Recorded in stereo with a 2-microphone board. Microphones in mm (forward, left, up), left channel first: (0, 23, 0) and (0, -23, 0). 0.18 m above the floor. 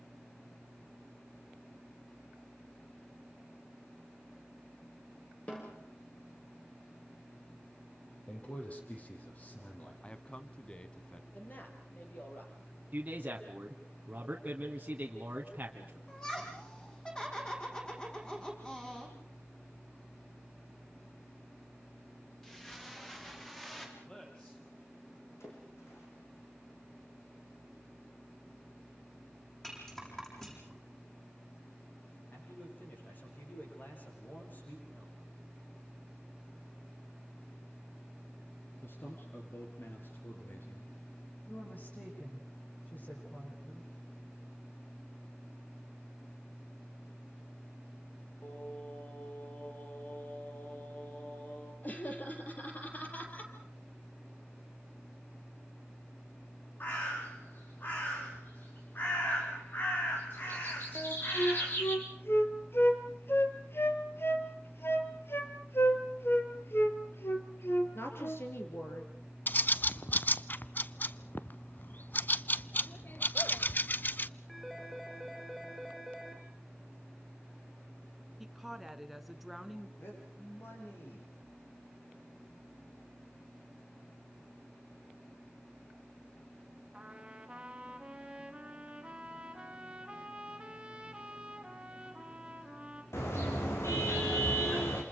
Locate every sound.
5.5 s a snare drum: 30° left (ahead or behind), 8 m
8.3 s a man speaking: 35° left (ahead or behind), 6.5 m
10.0 s a man speaking: 20° left (ahead or behind), 1.1 m
11.3 s a man speaking: 40° left (ahead or behind), 4.5 m
12.9 s a man speaking: 40° right (ahead or behind), 1.9 m
16.1 s laughter: 20° left (ahead or behind), 7 m
22.4 s footsteps: 15° left (ahead or behind), 6 m; by 23.9 s 10° left (ahead or behind), 7 m
24.0 s a man speaking: 25° left (ahead or behind), 8 m
25.4 s a splash: 85° left, 7 m
29.6 s a rattle: 10° left (ahead or behind), 7.5 m
32.3 s a man speaking: 40° left (ahead or behind), 10 m
38.8 s a man speaking: 55° left (ahead or behind), 3.5 m
41.5 s a woman speaking: 40° left (ahead or behind), 8.5 m
48.4 s singing: 45° left (ahead or behind), 5.5 m
51.8 s laughter: 35° left (ahead or behind), 4.5 m
56.8 s a bird: 45° left (ahead or behind), 5 m
61.0 s a flute: 60° left (ahead or behind), 2.5 m
68.0 s a woman speaking: 60° left (ahead or behind), 4.5 m
69.5 s a bird: 45° left (ahead or behind), 0.5 m
74.5 s a phone ringing: centre (ahead or behind), 8 m
78.4 s a woman speaking: 5° right (ahead or behind), 1.8 m
80.0 s a man speaking: 60° left (ahead or behind), 9.5 m
86.9 s a trumpet: 20° right (ahead or behind), 2.5 m
93.1 s a car horn: 70° left (ahead or behind), 5 m